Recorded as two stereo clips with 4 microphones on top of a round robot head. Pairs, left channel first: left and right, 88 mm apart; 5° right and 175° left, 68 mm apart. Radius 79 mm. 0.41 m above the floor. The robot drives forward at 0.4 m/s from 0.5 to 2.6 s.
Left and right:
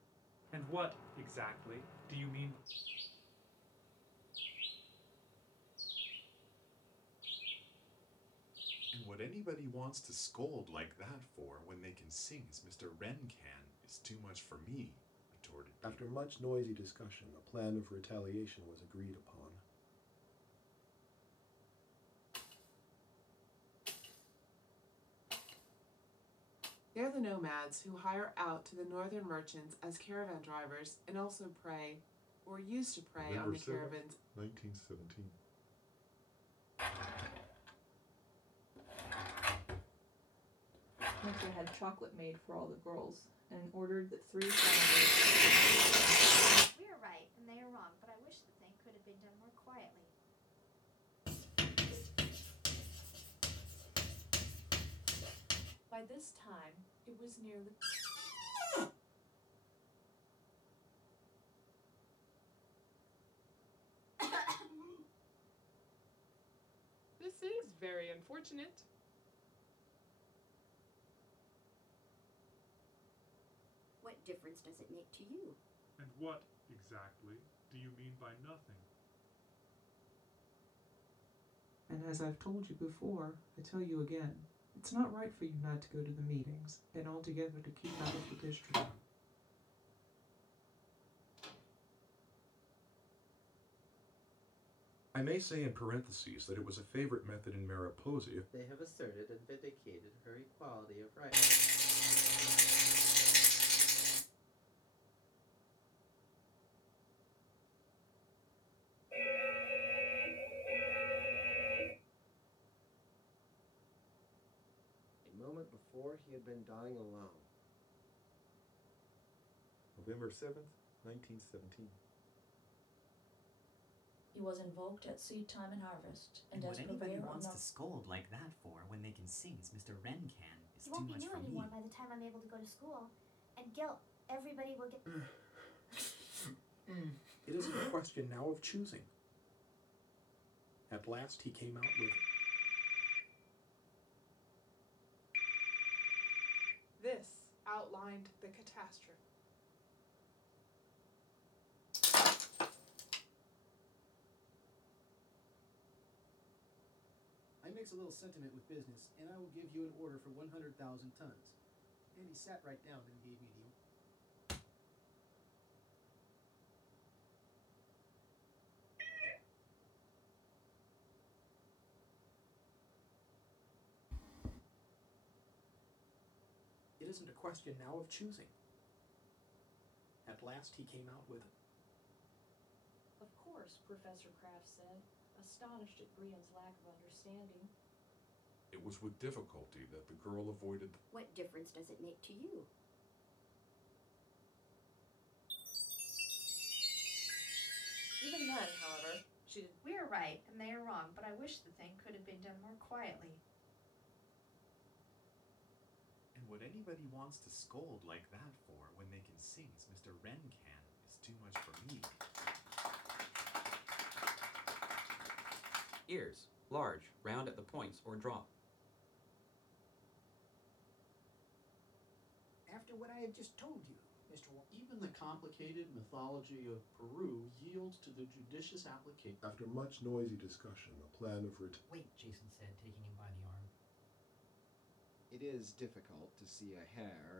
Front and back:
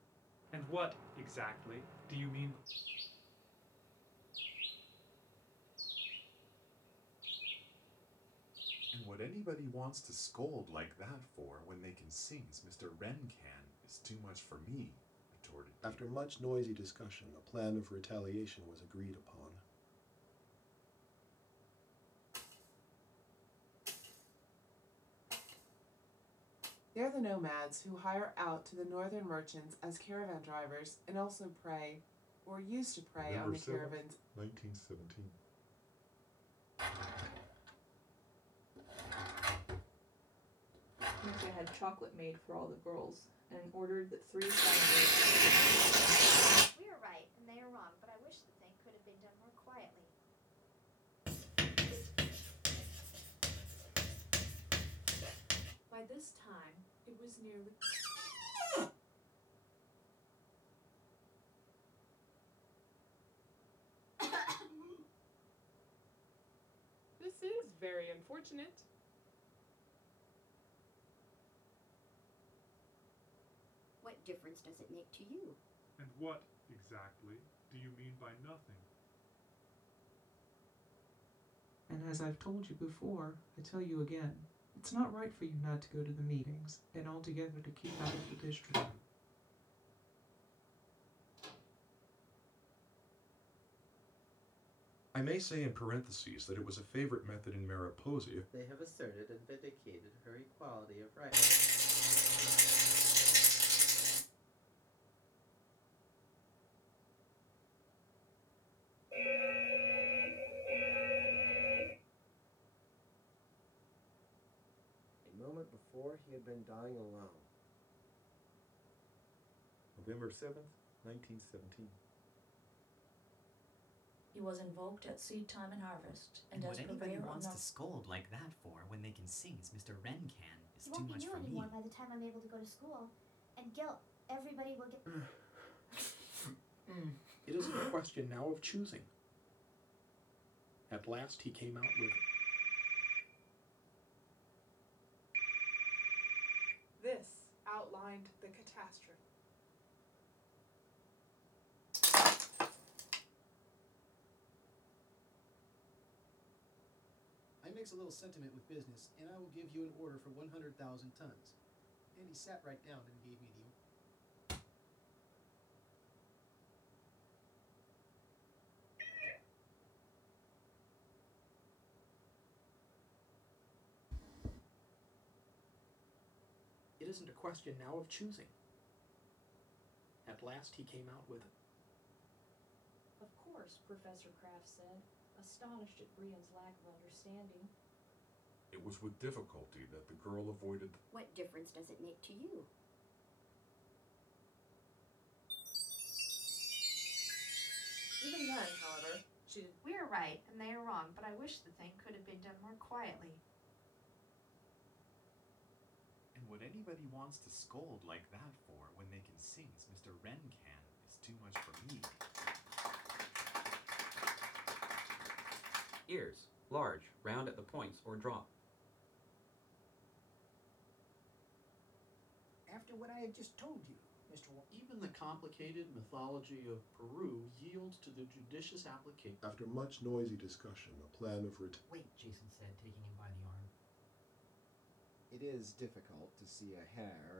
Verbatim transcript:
And what, exactly, do you mean? And what anybody wants to scold like that for when they can sing as Mister Wren can is too much for me, retorted Peter. After much noisy discussion, a plan of retaliation was agreed upon. They're the nomads who hire out to the northern merchants as caravan drivers and also prey, or used to prey on the caravans. nineteen seventeen. Mister had chocolate made for all the girls and ordered the three senators. We are right and they are wrong, but I wish the thing could have been done more quietly. By this time, it was nearly... This is very unfortunate. What difference does it make to you? And what, exactly, do you mean by nothing? And as I've told you before, I tell you again, it's not right for you not to go to the meetings, and altogether to keep out of the district. I may say in parentheses that it was a favorite method in Mariposa if they have asserted and vindicated her equality of rights. A moment before, he had been dying alone. November seventh, nineteen seventeen. He was invoked at seed time and harvest, and, and as what anybody wants to scold like that for when they can sing as Mister Wren can is too much for me. He won't be new anymore by the time I'm able to go to school. And Gil, everybody will get... mm. It is a question now of choosing. At last he came out with... This outlined the catastrophe. I mix a little sentiment with business, and I will give you an order for one hundred thousand tons. And he sat right down and gave me the order. It isn't a question now of choosing. At last he came out with it. Of course, Professor Kraft said, astonished at Brian's lack of understanding. It was with difficulty that the girl avoided... What difference does it make to you? Even then, however, she did... We are right, and they are wrong, but I wish the thing could have been done more quietly. And what anybody wants to scold like that for when they can sing as Mister Wren can is too much for me. Ears, large, round at the points, or drop. After what I had just told you, Mister Wall. Even the complicated mythology of Peru yields to the judicious application. After much noisy discussion, a plan of ret- Wait, Jason said, taking him by the arm. It is difficult to see a hair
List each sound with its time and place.
0.5 s a man speaking: 65° right, 1.0 m; by 2.6 s 145° right, 1.2 m
2.7 s a bird: 145° left, 1.0 m
8.9 s a man speaking: straight behind, 1.3 m
15.8 s a man speaking: 100° left, 0.7 m
22.3 s a pop: 165° left, 0.9 m
26.9 s a woman speaking: 170° right, 1.2 m
33.2 s a man speaking: 140° right, 1.2 m
36.8 s a drawer: 160° left, 0.7 m
41.2 s a woman speaking: 135° right, 1.8 m
44.4 s tearing paper: 175° left, 1.1 m
46.8 s a woman speaking: 145° right, 1.8 m
51.3 s writing: 115° left, 1.9 m
55.9 s a woman speaking: 175° right, 2 m
57.8 s a cupboard door: 135° left, 1.4 m
64.2 s a cough: 145° right, 1.5 m
67.2 s a woman speaking: 160° right, 0.9 m
74.0 s a woman speaking: 55° right, 0.9 m
76.0 s a man speaking: 15° right, 1.3 m
81.9 s a woman speaking: 90° right, 0.9 m
87.8 s a drawer: straight behind, 2 m
91.4 s a microwave: 175° right, 2 m
95.1 s a man speaking: 70° right, 0.9 m
98.5 s a man speaking: 140° left, 0.9 m
101.3 s a rattle: 170° left, 1.8 m
109.1 s an alarm: 160° left, 2 m
115.2 s a man speaking: 165° right, 1.1 m
120.0 s a man speaking: 135° left, 0.9 m
124.3 s a woman speaking: 125° left, 1.8 m
126.5 s a man speaking: 95° right, 0.8 m
130.8 s a woman speaking: 155° right, 2 m
135.1 s crying: 170° right, 1.4 m
137.5 s a man speaking: 120° left, 0.9 m
141.8 s a phone ringing: 170° right, 1.2 m
147.0 s a woman speaking: 165° left, 1.5 m
151.9 s breaking glass: 110° left, 1.0 m
157.6 s a man speaking: 90° right, 0.8 m
164.5 s a thud: 175° left, 1.5 m
169.0 s a cat meowing: 140° right, 0.8 m
174.1 s chewing: 165° right, 0.7 m
177.0 s a man speaking: 120° left, 1.5 m
183.2 s a woman speaking: 160° left, 1.6 m
188.7 s a man speaking: straight behind, 1.4 m
191.1 s a woman speaking: 140° left, 1.0 m
195.5 s a chime: 160° right, 2 m
198.2 s a woman speaking: 165° left, 1.4 m
199.8 s a woman speaking: 175° left, 3 m
206.3 s a man speaking: 135° left, 1.1 m
211.6 s a clap: 165° left, 1.9 m
216.1 s a man speaking: 175° right, 1.0 m
222.7 s a man speaking: 145° left, 1.5 m
224.7 s a man speaking: 125° left, 2.0 m
229.4 s a man speaking: 85° left, 1.2 m
231.9 s a man speaking: 170° left, 3 m
235.3 s a man speaking: 170° right, 1.0 m